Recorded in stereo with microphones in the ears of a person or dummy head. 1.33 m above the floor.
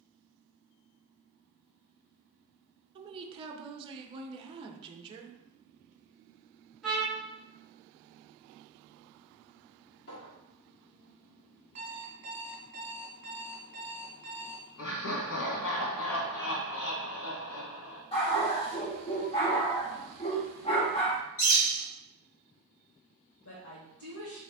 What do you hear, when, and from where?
3.0 s a woman speaking: 25° right (ahead or behind), 0.7 m
6.8 s a trumpet: centre (ahead or behind), 1.2 m
10.1 s a clink: 50° left (ahead or behind), 2 m
11.8 s an alarm clock: 35° right (ahead or behind), 1.4 m
14.8 s laughter: 75° left (ahead or behind), 1.2 m
18.1 s a dog barking: 30° left (ahead or behind), 1.4 m
21.4 s a bird: 40° left (ahead or behind), 1.8 m
23.4 s a woman speaking: 70° left (ahead or behind), 1.3 m